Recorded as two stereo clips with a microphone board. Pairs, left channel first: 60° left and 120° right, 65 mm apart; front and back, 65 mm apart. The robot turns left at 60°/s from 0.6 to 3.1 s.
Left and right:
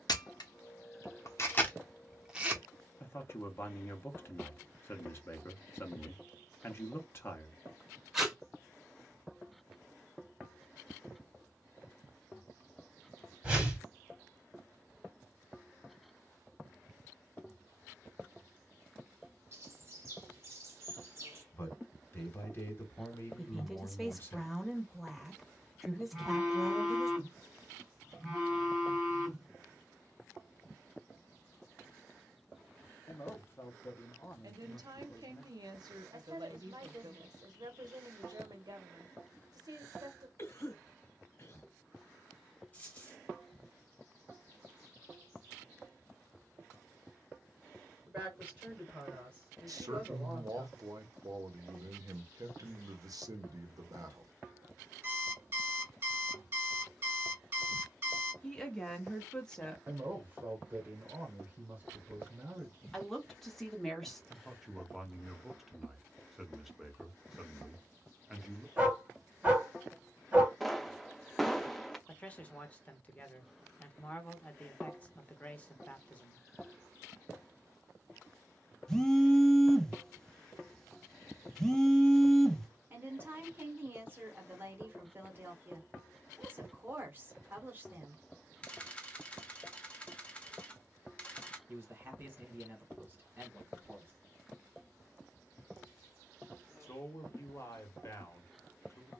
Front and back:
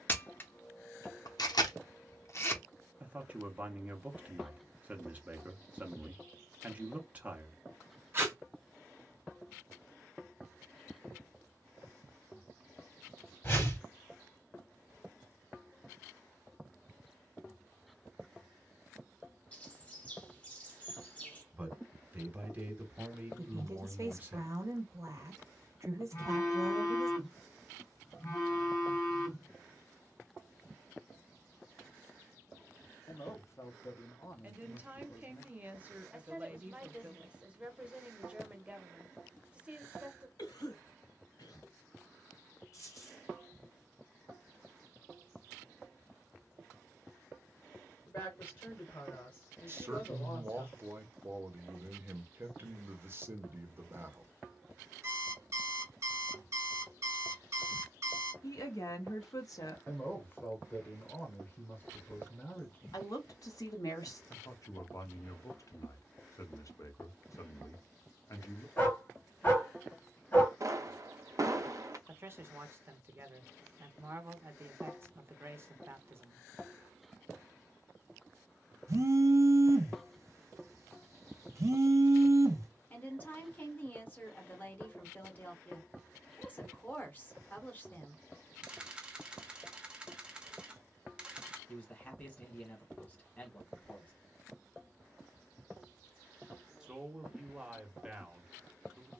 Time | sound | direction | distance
0.1 | a camera shutter | 60° left | 0.7 m
3.0 | a man speaking | 120° left | 0.6 m
8.1 | tape being pulled | 160° left | 1.3 m
13.4 | a whoosh | 50° right | 2 m
19.5 | a bird | 70° right | 0.8 m
21.5 | a man speaking | 115° left | 1.2 m
23.4 | a woman speaking | 150° left | 0.9 m
26.1 | a phone buzzing | 40° right | 1.5 m
33.1 | a man speaking | 20° left | 0.7 m
34.4 | a woman speaking | 115° right | 0.8 m
36.1 | a woman speaking | 110° right | 0.8 m
40.4 | a cough | 10° left | 1.2 m
42.7 | a dropped coin | straight ahead | 2 m
48.1 | a woman speaking | 45° right | 1.7 m
49.7 | a man speaking | 130° right | 0.7 m
55.0 | an alarm clock | 165° right | 1.5 m
58.4 | a woman speaking | 15° right | 0.9 m
59.9 | a man speaking | 60° right | 1.1 m
62.9 | a woman speaking | 25° right | 1.3 m
64.3 | a man speaking | 35° right | 0.7 m
68.8 | a dog barking | 55° right | 2 m
70.6 | a pop | 145° left | 0.5 m
72.1 | a man speaking | 130° left | 0.8 m
78.9 | a phone buzzing | 140° left | 0.6 m
82.9 | a woman speaking | 65° right | 1.0 m
88.6 | a camera shutter | 120° left | 0.8 m
91.7 | a man speaking | 65° right | 1.4 m
96.8 | a man speaking | 105° left | 1.0 m